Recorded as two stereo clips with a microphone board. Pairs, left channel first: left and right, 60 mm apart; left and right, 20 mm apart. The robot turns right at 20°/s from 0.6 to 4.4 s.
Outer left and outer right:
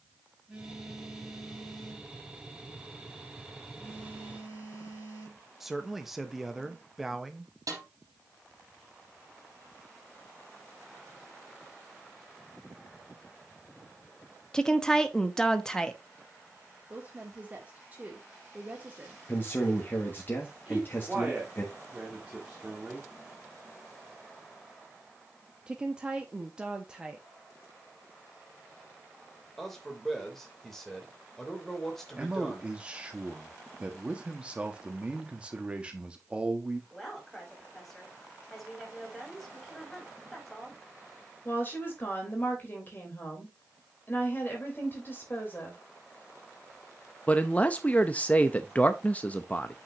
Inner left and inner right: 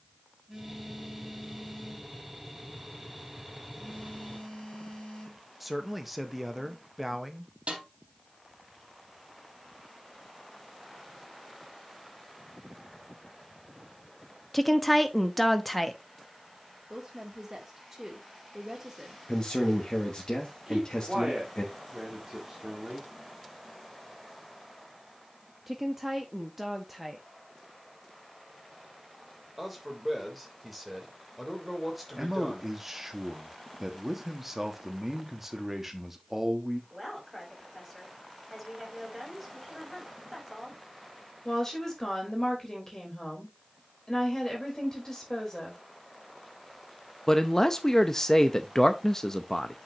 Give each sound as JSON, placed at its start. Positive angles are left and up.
{"t": 0.5, "sound": "a phone buzzing", "azimuth_deg": -20, "distance_m": 4.5}
{"t": 5.6, "sound": "a man speaking", "side_deg": -5, "distance_m": 0.9}
{"t": 7.7, "sound": "a snare drum", "side_deg": -75, "distance_m": 3.5}
{"t": 14.5, "sound": "a woman speaking", "side_deg": 10, "distance_m": 0.9}
{"t": 16.9, "sound": "a woman speaking", "side_deg": -25, "distance_m": 2.0}
{"t": 19.3, "sound": "a man speaking", "side_deg": 35, "distance_m": 1.4}
{"t": 20.6, "sound": "a man speaking", "side_deg": -10, "distance_m": 2.5}
{"t": 25.7, "sound": "a woman speaking", "side_deg": -15, "distance_m": 0.7}
{"t": 29.6, "sound": "a man speaking", "side_deg": 5, "distance_m": 3.0}
{"t": 32.2, "sound": "a man speaking", "side_deg": -20, "distance_m": 1.3}
{"t": 36.9, "sound": "a woman speaking", "side_deg": 5, "distance_m": 5.5}
{"t": 41.5, "sound": "a woman speaking", "side_deg": 35, "distance_m": 3.5}
{"t": 47.3, "sound": "a man speaking", "side_deg": 25, "distance_m": 0.6}